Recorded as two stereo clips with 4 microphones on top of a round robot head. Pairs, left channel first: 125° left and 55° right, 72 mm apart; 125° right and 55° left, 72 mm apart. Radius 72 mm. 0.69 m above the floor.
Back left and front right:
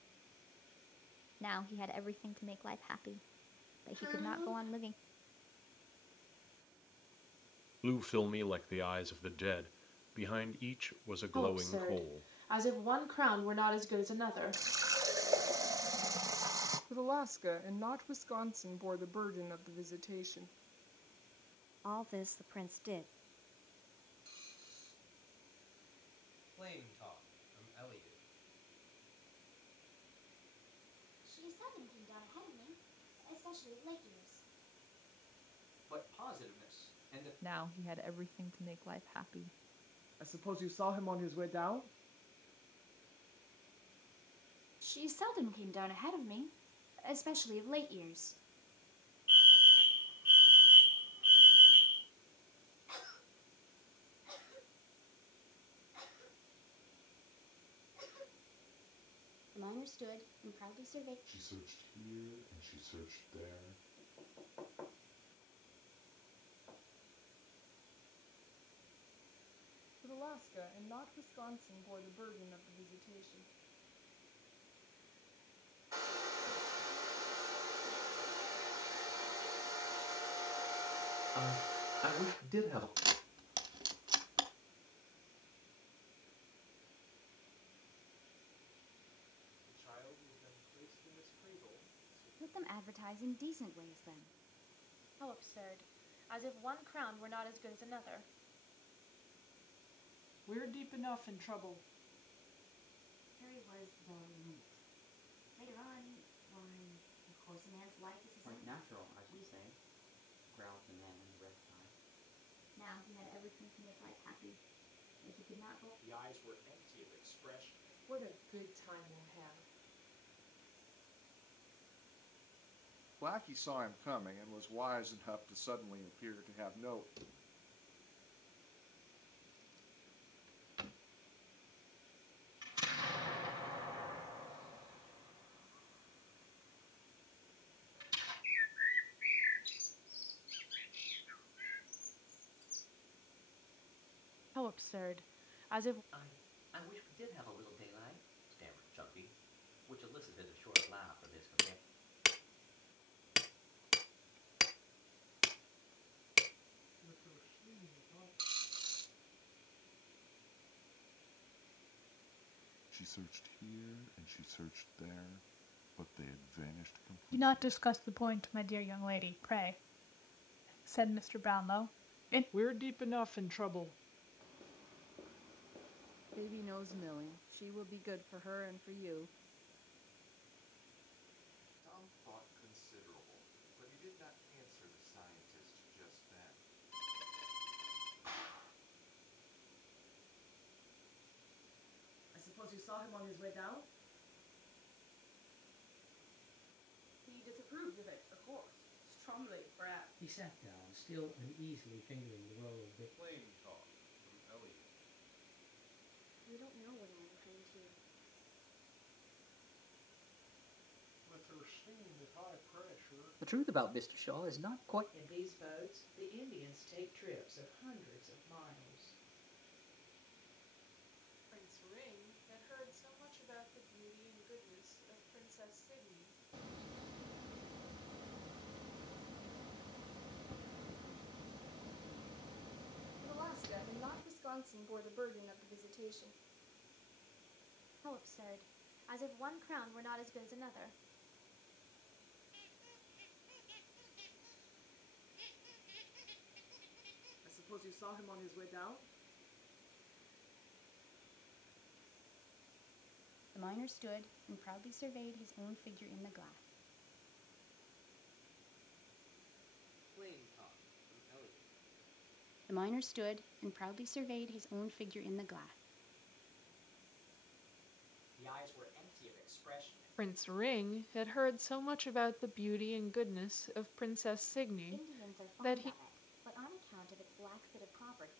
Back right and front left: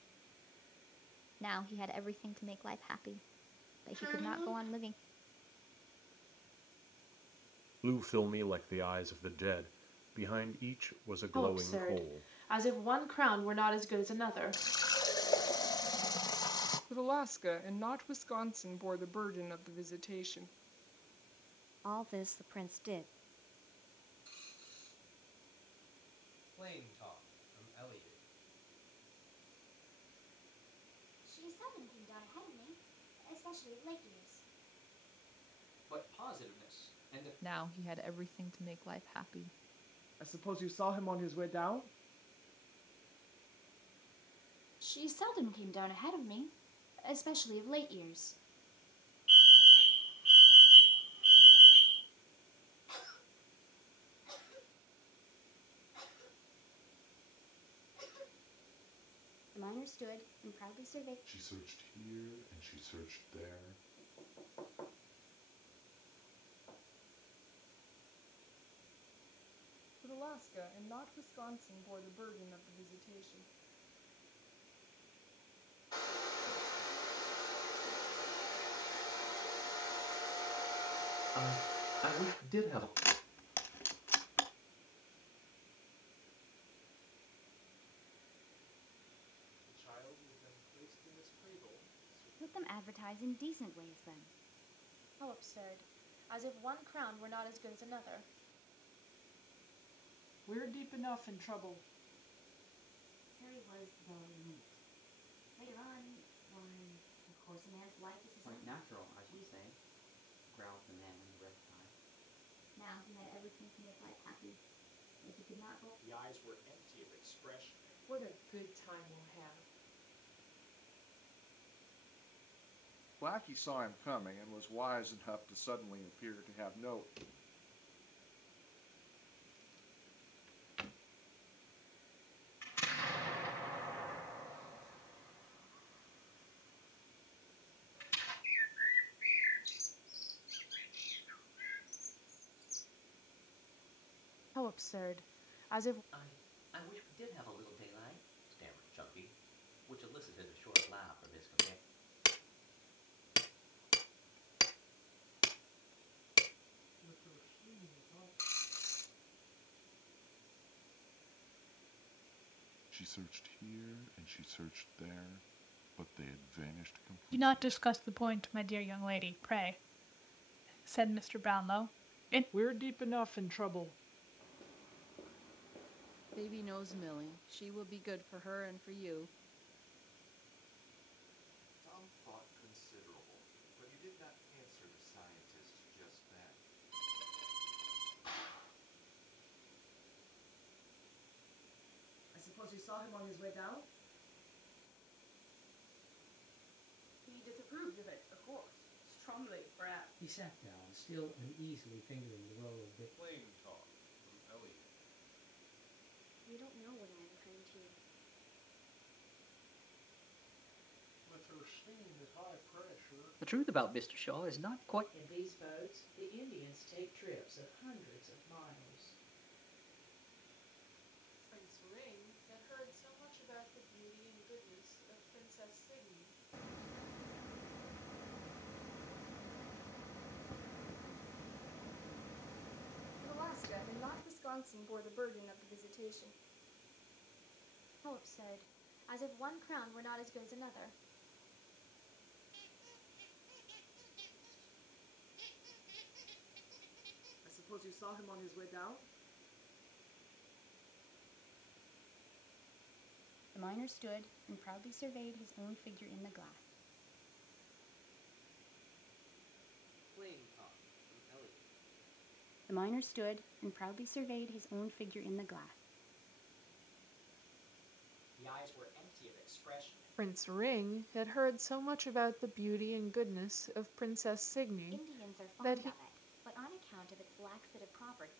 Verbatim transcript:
Now he had everything to make life happy, but he could not go on living. Blue filmy like the eyes of the dead, behind each was a glowing oh, coal. As if one crown were not as good as another. But Alaska and not Wisconsin bore the burden of the visitation. All this the prince did. Playing Talk from Elliot. She has seventeen down ahead of me, especially Lakers. But positiveness and a- Now he had everything to make life happy. I suppose you saw him on his way down? She seldom came down ahead of me, especially of late years. The miner stood and proudly surveyed. She searched here and she searched there. But Alaska and not Wisconsin bore the burden of the visitation. Uh, I wish we did have a... The child was then placed in his cradle. Let them advertise in decent ways, then. How absurd. As if one crown were not as good as another. We're deep enough in trouble. Harry was, though, unique. Later on, why, of course, a man's life is his own. Quite natural, I should say, growled the man in the red tie. Now he had everything to make life happy, but he could not go. The eyes were empty of expression. What a good time we'll have. Blackie saw him coming and was wise enough to suddenly appear to have no... How absurd. As if... I, I wish we did have a little daylight, stammered Chunky, which elicited a short laugh of his companion. But you're sleepy, huh? She searched here and she searched there, but they had vanished completely. Do not discuss the point, my dear young lady, pray, said Mister Brownlow. In We're deep enough in trouble. Baby knows Millie. She will be good for her and for you. Tom thought considerable, but he did not answer the scientist just then. I suppose you saw him on his way down? He disapproves of it, of course. Strongly, perhaps. He sat down, still uneasily fingering the roll of big... Playing Talk from Elliot. You don't know what I am praying to. But they're steaming at high pressure. The truth about Mister Shaw is not quite... In these boats, the Indians take trips of hundreds of miles. Prince Ring had heard so much about the beauty and goodness of Princess Sydney. But Alaska and not Wisconsin bore the burden of the visitation. How absurd. As if one crown were not as good as another. I suppose you saw him on his way down? The miner stood and proudly surveyed his own figure in the glass. Playing Talk from Elliot. The miner stood and proudly surveyed his own figure in the glass. The eyes were empty of expression. Prince Ring had heard so much about the beauty and goodness of Princess Sydney Indians are fond that he... of it, but on account of its lax bit of property.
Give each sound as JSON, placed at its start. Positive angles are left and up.
{"t": 1.4, "sound": "a woman speaking", "azimuth_deg": 170, "distance_m": 0.6}
{"t": 3.9, "sound": "a child speaking", "azimuth_deg": -40, "distance_m": 4.0}
{"t": 7.8, "sound": "a man speaking", "azimuth_deg": 40, "distance_m": 0.7}
{"t": 11.3, "sound": "a woman speaking", "azimuth_deg": -50, "distance_m": 2.5}
{"t": 14.5, "sound": "a running tap", "azimuth_deg": -95, "distance_m": 0.6}
{"t": 16.9, "sound": "a woman speaking", "azimuth_deg": -40, "distance_m": 0.8}
{"t": 21.8, "sound": "a woman speaking", "azimuth_deg": -5, "distance_m": 0.6}
{"t": 24.2, "sound": "a dropped coin", "azimuth_deg": -55, "distance_m": 4.5}
{"t": 26.6, "sound": "a man speaking", "azimuth_deg": -150, "distance_m": 5.5}
{"t": 31.2, "sound": "a woman speaking", "azimuth_deg": -80, "distance_m": 4.5}
{"t": 35.9, "sound": "a man speaking", "azimuth_deg": -130, "distance_m": 7.0}
{"t": 37.4, "sound": "a woman speaking", "azimuth_deg": -45, "distance_m": 0.5}
{"t": 40.2, "sound": "a woman speaking", "azimuth_deg": -70, "distance_m": 1.0}
{"t": 44.8, "sound": "a woman speaking", "azimuth_deg": -105, "distance_m": 1.5}
{"t": 49.3, "sound": "a fire alarm", "azimuth_deg": -25, "distance_m": 1.7}
{"t": 52.9, "sound": "a cough", "azimuth_deg": -125, "distance_m": 6.5}
{"t": 59.5, "sound": "a woman speaking", "azimuth_deg": -75, "distance_m": 2.0}
{"t": 61.3, "sound": "a man speaking", "azimuth_deg": -40, "distance_m": 4.0}
{"t": 64.0, "sound": "knocking", "azimuth_deg": -145, "distance_m": 4.0}
{"t": 70.0, "sound": "a woman speaking", "azimuth_deg": -175, "distance_m": 1.3}
{"t": 75.9, "sound": "a hair dryer", "azimuth_deg": -95, "distance_m": 2.0}
{"t": 81.3, "sound": "a man speaking", "azimuth_deg": -100, "distance_m": 2.5}
{"t": 83.0, "sound": "a camera shutter", "azimuth_deg": -65, "distance_m": 0.7}
{"t": 89.7, "sound": "a man speaking", "azimuth_deg": -120, "distance_m": 6.0}
{"t": 92.4, "sound": "a woman speaking", "azimuth_deg": -70, "distance_m": 1.1}
{"t": 95.2, "sound": "a woman speaking", "azimuth_deg": 15, "distance_m": 1.7}
{"t": 100.5, "sound": "a woman speaking", "azimuth_deg": -165, "distance_m": 2.5}
{"t": 103.4, "sound": "a woman speaking", "azimuth_deg": -155, "distance_m": 7.5}
{"t": 108.4, "sound": "a man speaking", "azimuth_deg": -100, "distance_m": 4.5}
{"t": 112.8, "sound": "a woman speaking", "azimuth_deg": -160, "distance_m": 6.5}
{"t": 116.0, "sound": "a man speaking", "azimuth_deg": -125, "distance_m": 7.0}
{"t": 118.1, "sound": "a woman speaking", "azimuth_deg": -90, "distance_m": 3.5}
{"t": 123.2, "sound": "a man speaking", "azimuth_deg": -85, "distance_m": 1.2}
{"t": 127.2, "sound": "a drawer", "azimuth_deg": -25, "distance_m": 0.6}
{"t": 132.6, "sound": "an explosion", "azimuth_deg": -70, "distance_m": 4.5}
{"t": 138.4, "sound": "a bird", "azimuth_deg": -170, "distance_m": 0.7}
{"t": 144.6, "sound": "a woman speaking", "azimuth_deg": -110, "distance_m": 0.6}
{"t": 146.1, "sound": "a man speaking", "azimuth_deg": -125, "distance_m": 4.5}
{"t": 150.8, "sound": "hammering", "azimuth_deg": -145, "distance_m": 1.1}
{"t": 157.0, "sound": "a man speaking", "azimuth_deg": -160, "distance_m": 7.5}
{"t": 158.4, "sound": "a dropped coin", "azimuth_deg": -70, "distance_m": 0.6}
{"t": 162.9, "sound": "a man speaking", "azimuth_deg": 130, "distance_m": 0.7}
{"t": 167.3, "sound": "a woman speaking", "azimuth_deg": 145, "distance_m": 0.7}
{"t": 172.5, "sound": "a woman speaking", "azimuth_deg": -170, "distance_m": 0.7}
{"t": 174.4, "sound": "footsteps", "azimuth_deg": -115, "distance_m": 3.5}
{"t": 176.4, "sound": "a woman speaking", "azimuth_deg": -30, "distance_m": 0.6}
{"t": 181.8, "sound": "a man speaking", "azimuth_deg": -130, "distance_m": 6.0}
{"t": 186.9, "sound": "a violin", "azimuth_deg": 50, "distance_m": 0.7}
{"t": 188.2, "sound": "a gunshot", "azimuth_deg": -115, "distance_m": 2.0}
{"t": 192.3, "sound": "a woman speaking", "azimuth_deg": -165, "distance_m": 5.0}
{"t": 197.3, "sound": "a woman speaking", "azimuth_deg": -95, "distance_m": 4.5}
{"t": 200.2, "sound": "a man speaking", "azimuth_deg": -165, "distance_m": 7.5}
{"t": 203.2, "sound": "a man speaking", "azimuth_deg": -105, "distance_m": 3.0}
{"t": 206.5, "sound": "a woman speaking", "azimuth_deg": -30, "distance_m": 3.0}
{"t": 211.2, "sound": "a man speaking", "azimuth_deg": -120, "distance_m": 5.5}
{"t": 213.4, "sound": "a man speaking", "azimuth_deg": -50, "distance_m": 1.0}
{"t": 215.1, "sound": "a woman speaking", "azimuth_deg": -135, "distance_m": 3.5}
{"t": 221.5, "sound": "a woman speaking", "azimuth_deg": -145, "distance_m": 5.5}
{"t": 226.5, "sound": "a hiss", "azimuth_deg": -65, "distance_m": 1.4}
{"t": 233.2, "sound": "a woman speaking", "azimuth_deg": -80, "distance_m": 2.5}
{"t": 238.0, "sound": "a woman speaking", "azimuth_deg": -100, "distance_m": 1.6}
{"t": 242.5, "sound": "a squeak", "azimuth_deg": 10, "distance_m": 0.9}
{"t": 247.4, "sound": "a woman speaking", "azimuth_deg": -175, "distance_m": 2.5}
{"t": 253.6, "sound": "a woman speaking", "azimuth_deg": 180, "distance_m": 1.1}
{"t": 260.2, "sound": "a man speaking", "azimuth_deg": -15, "distance_m": 2.5}
{"t": 262.7, "sound": "a woman speaking", "azimuth_deg": -125, "distance_m": 0.9}
{"t": 268.4, "sound": "a man speaking", "azimuth_deg": -130, "distance_m": 7.0}
{"t": 270.2, "sound": "a woman speaking", "azimuth_deg": 60, "distance_m": 0.7}
{"t": 274.9, "sound": "a woman speaking", "azimuth_deg": -35, "distance_m": 2.0}